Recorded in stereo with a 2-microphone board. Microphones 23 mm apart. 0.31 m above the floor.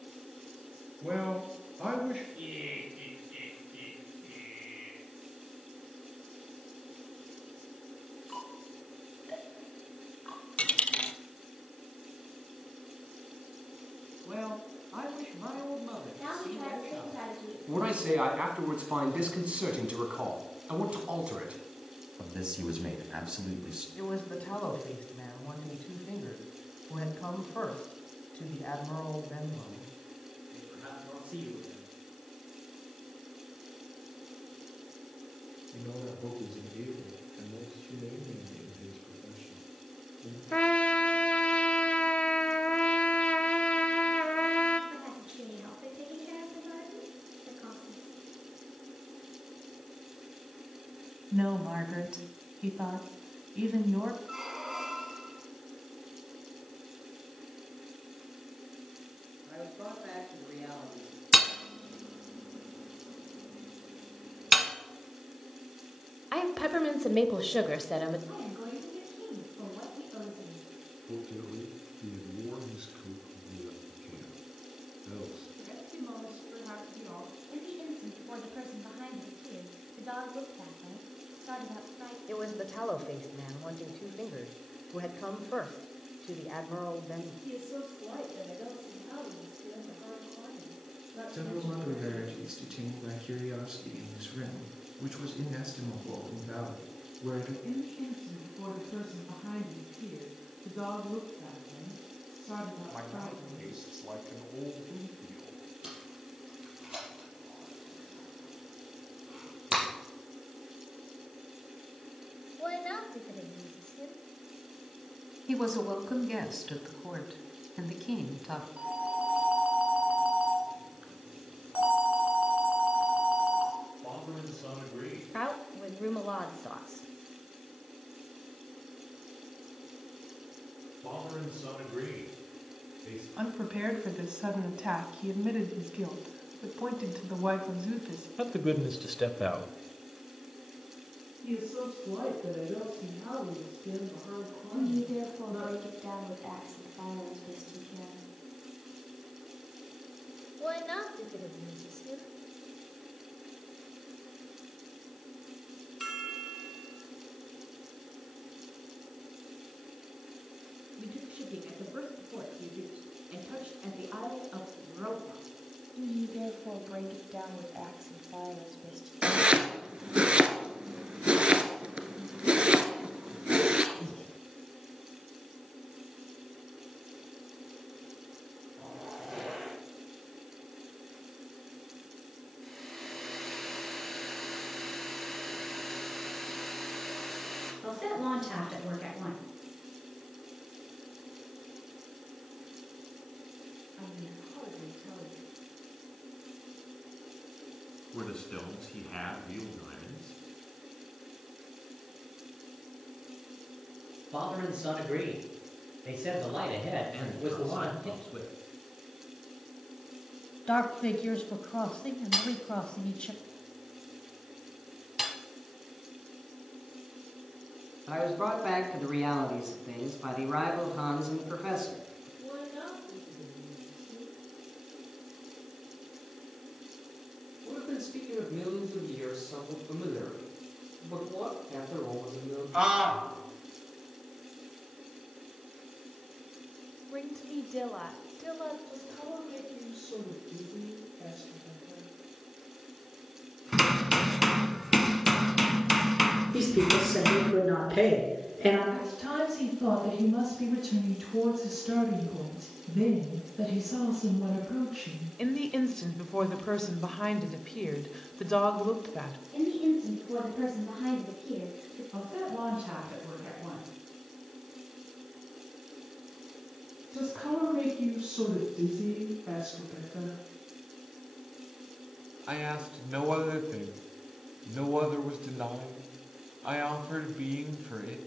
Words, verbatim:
Well, I wish. Well, I wish my old mother had seen that child. What I say I afterwards find disconcerting to recall. I want to alter it. Of this he was made absolutely certain. It was the tallow-faced man wanting two fingers, who had come first to the Admiral Benbow. May perhaps not see you again. You know that book is an able and most humane man in his profession. No, Margaret, he thought, even your... I was brought back to the reality. I have peppermints and maple sugar, said Emmett. I am going to give King for what he owes me. Fortunately, he had worn his coat when he left the camp. Else... Perhaps he must perhaps be off. In the instant before the person behind it appeared, the dog looked that way. Started up frightened. It was the tallow-faced man wanting two fingers, who had come first to the Admiral Benbow. He is so slight that I don't see how he has dared the hard climbing. Several other rarities detained my curiosity in this realm, which was inestimable in value, were it... In the instant before the person behind it appeared, the dog looked that way, started up my frightened. My mouth tastes like an old Bluefield. He was a welcome guest at the court, and the king talked. Father and son agreed. Trout with remoulade sauce. Father and son agreed. Unprepared for this sudden attack, he admitted his guilt, but pointed to the wife of Xuthus. Have the goodness to step out. He is so slight that I don't see how he will stand the hard climbing. He therefore break it down with acts of violence best he can. Why not, if it amuses him? We took shipping at the first port we reached, and touched at the Isle of Europa. Do you therefore break it down with acts of violence best you can? I'll set Lontaft at work at one. I can hardly tell you. Were the stones he had real diamonds? Father and son agreed. They said the light ahead and was the one hit with. Dark figures were crossing and recrossing each other. I was brought back to the realities of things by the arrival of Hans and the Professor. Why not? We've been speaking of millions of years somewhat familiarly. But what, after all, was a million... Ah! Bring to me Dilla. Dilla, does power make you sort of dizzy? Asked the These people said they could not pay, and at times he thought that he must be returning towards his starting point, then that he saw someone approaching. In the instant before the person behind it appeared, the dog looked that. In the instant before the person behind it appeared, I'll set Lontaft at work at once. Does color make you sort of dizzy? Asked Rebecca. I asked no other thing. No other was denied. I offered being for it.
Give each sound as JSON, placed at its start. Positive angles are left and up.
{"t": 1.0, "sound": "a man speaking", "side_deg": -35, "distance_m": 4.0}
{"t": 2.3, "sound": "laughter", "side_deg": -65, "distance_m": 4.0}
{"t": 8.3, "sound": "ticking", "side_deg": 10, "distance_m": 4.0}
{"t": 10.6, "sound": "a dropped coin", "side_deg": 65, "distance_m": 0.6}
{"t": 14.2, "sound": "a man speaking", "side_deg": -30, "distance_m": 3.0}
{"t": 16.2, "sound": "a woman speaking", "side_deg": -25, "distance_m": 8.5}
{"t": 17.7, "sound": "a man speaking", "side_deg": -65, "distance_m": 2.0}
{"t": 22.2, "sound": "a man speaking", "side_deg": -40, "distance_m": 2.0}
{"t": 24.0, "sound": "a man speaking", "side_deg": 60, "distance_m": 1.8}
{"t": 30.5, "sound": "a man speaking", "side_deg": -60, "distance_m": 4.5}
{"t": 35.7, "sound": "a man speaking", "side_deg": -5, "distance_m": 4.0}
{"t": 40.5, "sound": "a trumpet", "side_deg": 65, "distance_m": 0.9}
{"t": 44.9, "sound": "a woman speaking", "side_deg": -55, "distance_m": 4.0}
{"t": 51.3, "sound": "a woman speaking", "side_deg": -45, "distance_m": 2.0}
{"t": 54.3, "sound": "a squeak", "side_deg": -20, "distance_m": 1.3}
{"t": 59.5, "sound": "a man speaking", "side_deg": -50, "distance_m": 4.0}
{"t": 61.3, "sound": "hammering", "side_deg": -5, "distance_m": 1.0}
{"t": 66.3, "sound": "a woman speaking", "side_deg": 0, "distance_m": 0.9}
{"t": 68.3, "sound": "a woman speaking", "side_deg": -65, "distance_m": 3.0}
{"t": 71.1, "sound": "a man speaking", "side_deg": -30, "distance_m": 2.5}
{"t": 75.6, "sound": "a woman speaking", "side_deg": -70, "distance_m": 3.5}
{"t": 77.5, "sound": "a woman speaking", "side_deg": -50, "distance_m": 1.4}
{"t": 82.3, "sound": "a man speaking", "side_deg": 15, "distance_m": 1.0}
{"t": 87.4, "sound": "a woman speaking", "side_deg": -25, "distance_m": 5.5}
{"t": 91.3, "sound": "a man speaking", "side_deg": -25, "distance_m": 4.0}
{"t": 97.6, "sound": "a woman speaking", "side_deg": 20, "distance_m": 2.5}
{"t": 102.9, "sound": "a man speaking", "side_deg": -30, "distance_m": 2.5}
{"t": 105.8, "sound": "tape being pulled", "side_deg": -30, "distance_m": 5.0}
{"t": 112.6, "sound": "a woman speaking", "side_deg": 40, "distance_m": 1.4}
{"t": 115.5, "sound": "a woman speaking", "side_deg": -5, "distance_m": 1.8}
{"t": 118.8, "sound": "a phone ringing", "side_deg": -75, "distance_m": 2.0}
{"t": 124.0, "sound": "a man speaking", "side_deg": 10, "distance_m": 7.0}
{"t": 125.3, "sound": "a woman speaking", "side_deg": 20, "distance_m": 0.9}
{"t": 131.0, "sound": "a man speaking", "side_deg": -70, "distance_m": 5.5}
{"t": 133.4, "sound": "a woman speaking", "side_deg": -45, "distance_m": 1.6}
{"t": 138.4, "sound": "a man speaking", "side_deg": -15, "distance_m": 1.0}
{"t": 141.4, "sound": "a woman speaking", "side_deg": -65, "distance_m": 4.0}
{"t": 144.7, "sound": "a woman speaking", "side_deg": -30, "distance_m": 3.0}
{"t": 150.6, "sound": "a woman speaking", "side_deg": 25, "distance_m": 1.2}
{"t": 156.0, "sound": "a chime", "side_deg": -10, "distance_m": 2.0}
{"t": 161.0, "sound": "a woman speaking", "side_deg": -65, "distance_m": 3.0}
{"t": 166.0, "sound": "a woman speaking", "side_deg": -20, "distance_m": 1.6}
{"t": 169.2, "sound": "chopping", "side_deg": -55, "distance_m": 1.0}
{"t": 173.9, "sound": "breathing", "side_deg": 25, "distance_m": 1.6}
{"t": 178.8, "sound": "a zipper", "side_deg": -25, "distance_m": 5.0}
{"t": 182.6, "sound": "a hair dryer", "side_deg": 10, "distance_m": 2.0}
{"t": 187.8, "sound": "a woman speaking", "side_deg": -20, "distance_m": 5.5}
{"t": 194.0, "sound": "a woman speaking", "side_deg": -60, "distance_m": 5.0}
{"t": 198.1, "sound": "a man speaking", "side_deg": 30, "distance_m": 3.0}
{"t": 204.3, "sound": "a man speaking", "side_deg": -45, "distance_m": 5.5}
{"t": 207.1, "sound": "a man speaking", "side_deg": 30, "distance_m": 3.0}
{"t": 210.7, "sound": "a man speaking", "side_deg": 45, "distance_m": 1.4}
{"t": 212.3, "sound": "hammering", "side_deg": -10, "distance_m": 1.6}
{"t": 218.1, "sound": "a man speaking", "side_deg": -20, "distance_m": 3.0}
{"t": 222.4, "sound": "a woman speaking", "side_deg": 5, "distance_m": 7.0}
{"t": 227.6, "sound": "a man speaking", "side_deg": -20, "distance_m": 6.5}
{"t": 232.7, "sound": "a scream", "side_deg": -35, "distance_m": 1.9}
{"t": 237.1, "sound": "a woman speaking", "side_deg": 15, "distance_m": 1.1}
{"t": 238.9, "sound": "a woman speaking", "side_deg": -10, "distance_m": 8.0}
{"t": 243.7, "sound": "hammering", "side_deg": 0, "distance_m": 0.7}
{"t": 246.5, "sound": "a woman speaking", "side_deg": -10, "distance_m": 5.0}
{"t": 248.9, "sound": "a woman speaking", "side_deg": -5, "distance_m": 4.5}
{"t": 255.4, "sound": "a woman speaking", "side_deg": 20, "distance_m": 1.1}
{"t": 259.5, "sound": "a woman speaking", "side_deg": -35, "distance_m": 5.5}
{"t": 262.1, "sound": "a woman speaking", "side_deg": -65, "distance_m": 4.0}
{"t": 267.1, "sound": "a woman speaking", "side_deg": -40, "distance_m": 3.0}
{"t": 272.5, "sound": "a man speaking", "side_deg": -50, "distance_m": 1.3}